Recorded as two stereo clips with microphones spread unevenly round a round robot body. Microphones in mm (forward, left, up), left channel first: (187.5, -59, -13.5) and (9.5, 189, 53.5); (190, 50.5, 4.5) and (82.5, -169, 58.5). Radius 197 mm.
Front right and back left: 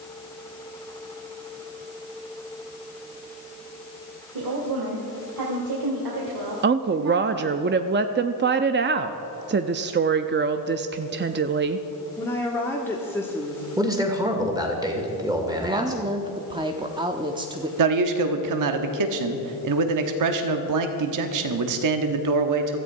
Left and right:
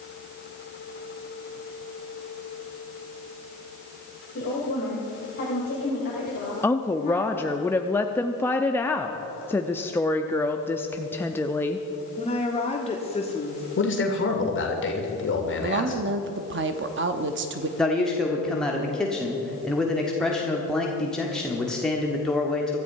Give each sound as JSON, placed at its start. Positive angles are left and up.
{"t": 4.3, "sound": "a woman speaking", "azimuth_deg": 120, "distance_m": 2.5}
{"t": 6.6, "sound": "a woman speaking", "azimuth_deg": 90, "distance_m": 0.6}
{"t": 12.2, "sound": "a woman speaking", "azimuth_deg": 15, "distance_m": 1.6}
{"t": 13.8, "sound": "a man speaking", "azimuth_deg": 40, "distance_m": 2.5}
{"t": 15.6, "sound": "a woman speaking", "azimuth_deg": -150, "distance_m": 0.8}
{"t": 17.8, "sound": "a man speaking", "azimuth_deg": 140, "distance_m": 1.3}